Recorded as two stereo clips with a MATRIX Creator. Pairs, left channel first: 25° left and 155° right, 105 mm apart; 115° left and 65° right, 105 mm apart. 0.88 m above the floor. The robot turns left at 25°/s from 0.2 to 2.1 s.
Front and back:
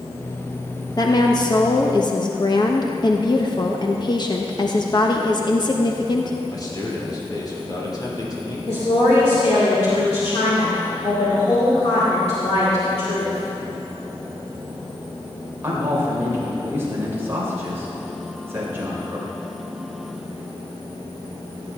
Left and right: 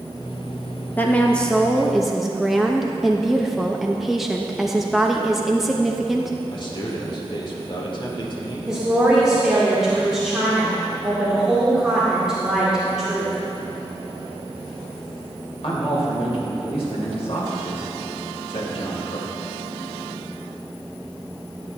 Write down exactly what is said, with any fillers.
That man's soul is as grand and beautiful and patient as his body is insignificant. I stared at his face without attempting to eat. His glorious failure to reach China opened a whole continent to light and truth. I'm all for making policemen into sausages, said John Crook.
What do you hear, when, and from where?
1.0 s a woman speaking: 50° left, 0.8 m; by 6.3 s 20° left, 0.8 m
6.5 s a man speaking: 75° left, 2.5 m
8.7 s a woman speaking: 15° left, 2 m
15.6 s a man speaking: 135° left, 3.5 m